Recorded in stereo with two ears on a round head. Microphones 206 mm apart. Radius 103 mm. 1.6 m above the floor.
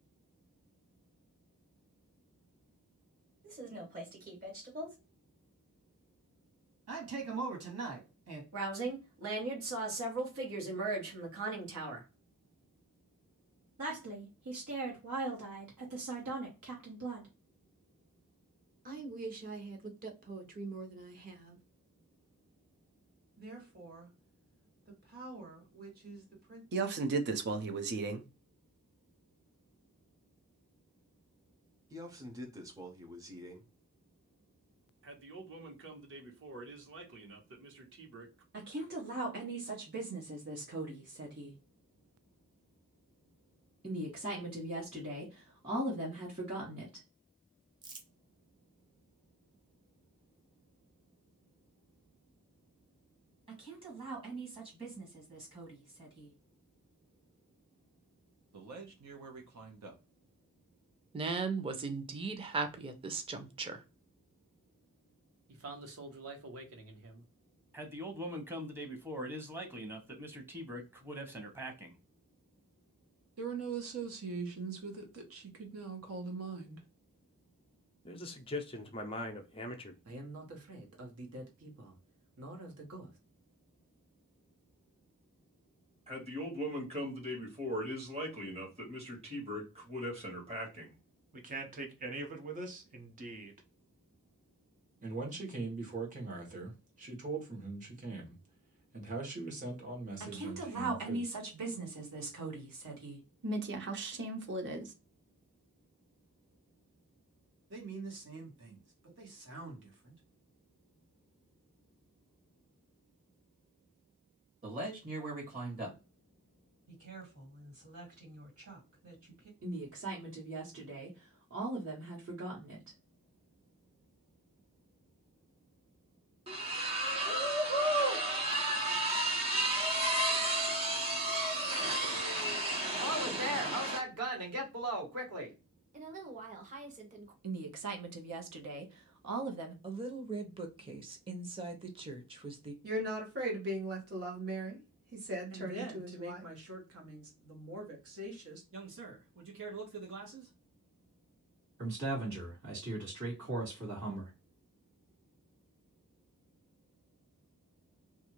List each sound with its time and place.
3.4 s a woman speaking: 40° right (ahead or behind), 1.7 m
6.9 s a man speaking: 75° right (ahead or behind), 2 m
8.5 s a woman speaking: 65° right (ahead or behind), 1.5 m
13.8 s a woman speaking: 80° right, 1.2 m
18.9 s a woman speaking: 40° right (ahead or behind), 0.8 m
23.4 s a woman speaking: 40° right (ahead or behind), 1.7 m
26.7 s a man speaking: 45° right (ahead or behind), 0.6 m
31.9 s a man speaking: 15° right (ahead or behind), 0.7 m
35.0 s a man speaking: 55° right (ahead or behind), 1.0 m
38.5 s a woman speaking: 45° right (ahead or behind), 0.9 m
43.8 s a woman speaking: 25° right (ahead or behind), 1.1 m
47.8 s crumpling: 20° right (ahead or behind), 0.6 m
53.5 s a woman speaking: 25° right (ahead or behind), 1.8 m
58.5 s a man speaking: 75° right (ahead or behind), 0.8 m
61.1 s a woman speaking: 25° right (ahead or behind), 0.5 m
65.5 s a man speaking: 65° right (ahead or behind), 0.9 m
67.7 s a man speaking: 10° right (ahead or behind), 0.7 m
73.4 s a woman speaking: 65° right (ahead or behind), 1.0 m
78.0 s a man speaking: 25° left (ahead or behind), 0.6 m
80.0 s a man speaking: 70° right (ahead or behind), 1.2 m
86.1 s a man speaking: 25° right (ahead or behind), 1.4 m
91.3 s a man speaking: 35° right (ahead or behind), 0.7 m
95.0 s a man speaking: 35° right (ahead or behind), 1.2 m
100.2 s a woman speaking: 85° right, 1.4 m
103.4 s a woman speaking: 50° right (ahead or behind), 0.8 m
107.7 s a man speaking: 55° right (ahead or behind), 1.4 m
114.6 s a man speaking: 35° right (ahead or behind), 1.7 m
116.9 s a woman speaking: 70° right (ahead or behind), 2 m
119.6 s a woman speaking: 60° right (ahead or behind), 1.1 m
126.5 s a splash: 25° right (ahead or behind), 0.8 m
133.0 s a woman speaking: 70° right (ahead or behind), 1.3 m
135.9 s a woman speaking: 35° right (ahead or behind), 0.7 m
137.4 s a woman speaking: 75° right (ahead or behind), 0.9 m
139.8 s a woman speaking: 25° right (ahead or behind), 0.7 m
142.8 s a woman speaking: 45° right (ahead or behind), 1.3 m
145.5 s a woman speaking: 65° right (ahead or behind), 1.2 m
148.7 s a man speaking: 60° right (ahead or behind), 1.2 m
151.8 s a man speaking: 80° right, 1.9 m